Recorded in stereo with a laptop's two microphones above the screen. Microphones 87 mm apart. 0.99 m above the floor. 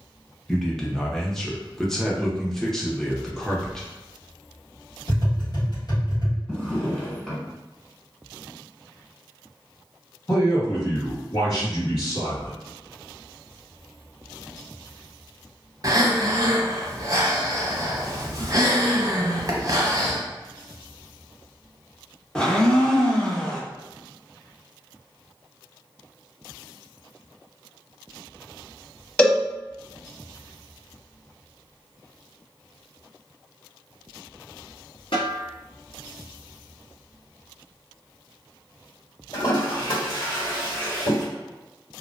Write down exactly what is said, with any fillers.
Yudia did not answer, but sat looking fixedly at the carpet. Play up with you. Why should you be silent?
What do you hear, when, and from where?
0.5 s a man speaking: 5° left (ahead or behind), 0.6 m
5.1 s tapping: 45° left (ahead or behind), 1.2 m
6.5 s a drawer: 5° left (ahead or behind), 1.2 m
10.3 s a man speaking: 40° left (ahead or behind), 1.4 m
15.8 s breathing: 40° right (ahead or behind), 0.6 m
22.4 s a blender: 10° left (ahead or behind), 0.6 m
29.2 s a cowbell: 15° left (ahead or behind), 0.8 m
35.1 s a snare drum: 80° left, 0.9 m
39.3 s a toilet flushing: 60° left (ahead or behind), 1.5 m